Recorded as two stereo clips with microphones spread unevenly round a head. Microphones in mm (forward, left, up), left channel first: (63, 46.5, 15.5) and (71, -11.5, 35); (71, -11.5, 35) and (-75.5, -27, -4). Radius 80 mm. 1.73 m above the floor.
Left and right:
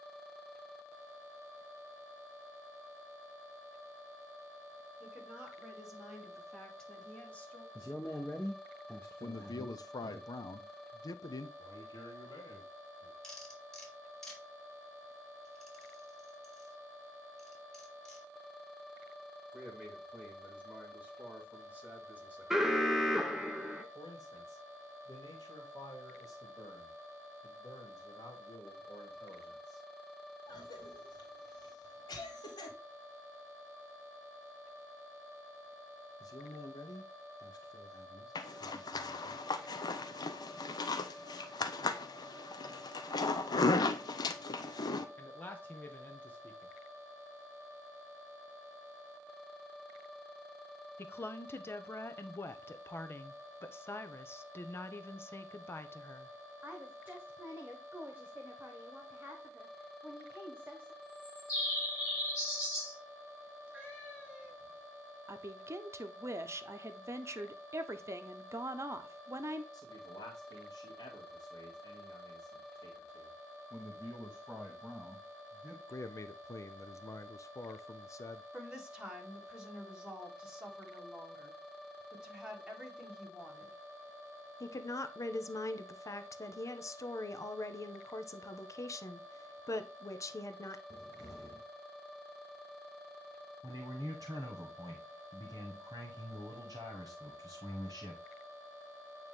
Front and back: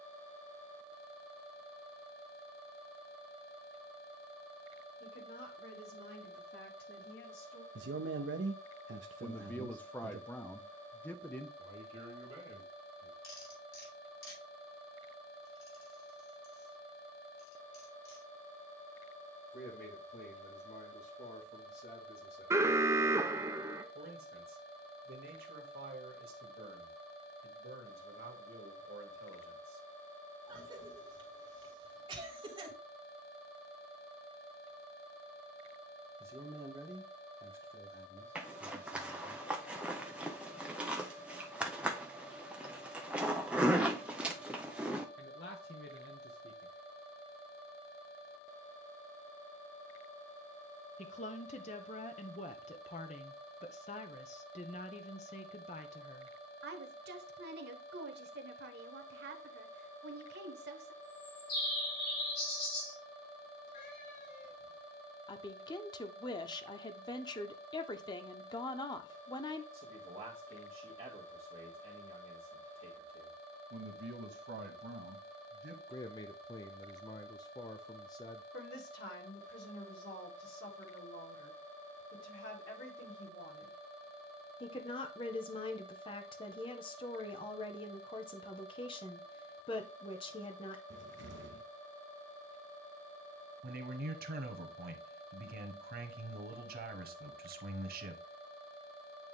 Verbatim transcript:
He could not rid his mind of the fact that he had stolen. Is the old man ready? Asked When the veal is fried brown, dip it in. Why are you carrying the bag? We had made it plain that his mind was far from the sad business ahead. For instance, the nature of fire is to burn. It burns without will or intelligence. Is the old man ready? Asked Phil Adams. And at last he made an end to speaking. He clung to Deborah and wept at parting, but Cyrus did not even say goodbye to her. I was just planning a gorgeous dinner party you want to have for her when you came so... so I begin to wish I had ventured everything and gone off when I'm... This will be the last game she ever persuades any young innocent to take her to. When the veal is fried brown, dip... Graham made it plain that his mind was far from the sad... From this time, the prisoner resolved to suffer no longer, but to have everything he wanted. He could not rid his mind of the fact that he had a story already in the courts of publication, but which he had not... When they were near turnover point, he began cranking the little gyroscope to swing the ship.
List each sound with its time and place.
5.0 s a woman speaking: 15° right, 3 m; by 7.7 s 30° left, 2.5 m
7.8 s a man speaking: straight behind, 0.6 m
9.2 s a man speaking: 80° left, 0.7 m
11.6 s a man speaking: 120° left, 1.7 m
13.2 s cutlery clinking: 5° left, 3 m
19.5 s a man speaking: 15° right, 5 m
22.5 s an alarm: 165° left, 0.6 m
23.9 s a man speaking: 155° left, 2.0 m
30.5 s a cough: 120° left, 2.5 m
36.2 s a man speaking: 110° left, 1.2 m
38.4 s a zipper: 95° left, 0.7 m
45.2 s a man speaking: 30° left, 1.1 m
51.0 s a woman speaking: 45° left, 0.9 m
56.6 s a woman speaking: 155° right, 1.2 m
61.0 s a bird: 10° right, 4.5 m
63.7 s a cat meowing: 15° right, 5 m
65.3 s a woman speaking: 55° right, 0.8 m
69.7 s a man speaking: 135° left, 1.9 m
73.7 s a man speaking: 160° right, 1.6 m
75.9 s a man speaking: 55° left, 0.5 m
78.5 s a woman speaking: 10° right, 2.5 m
84.6 s a woman speaking: 65° left, 0.9 m
90.9 s a cupboard door: 165° left, 0.7 m
93.6 s a man speaking: 145° right, 1.2 m